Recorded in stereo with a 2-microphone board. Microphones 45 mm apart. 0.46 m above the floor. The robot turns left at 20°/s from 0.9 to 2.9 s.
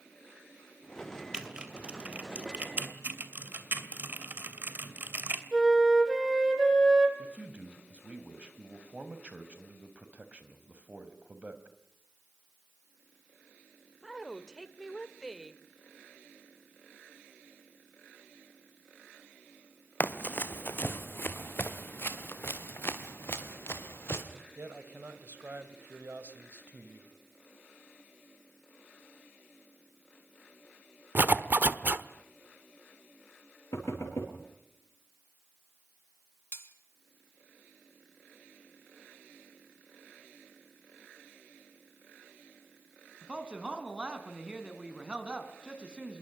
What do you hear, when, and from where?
1.3 s typing on a keyboard: 20° right (ahead or behind), 2.5 m; by 5.4 s 45° right (ahead or behind), 2.5 m
5.5 s a flute: 5° right (ahead or behind), 4 m
7.2 s a man speaking: 30° right (ahead or behind), 3.5 m
14.0 s a woman speaking: 10° left (ahead or behind), 1.6 m
20.0 s running footsteps: 40° left (ahead or behind), 1.3 m; by 24.2 s 55° left (ahead or behind), 3.5 m
24.6 s a man speaking: 45° right (ahead or behind), 2.5 m
31.1 s a zipper: 45° right (ahead or behind), 1.1 m
33.7 s knocking: 80° left, 6 m
36.5 s cutlery clinking: 55° left (ahead or behind), 2.5 m
43.2 s a man speaking: 20° right (ahead or behind), 3.5 m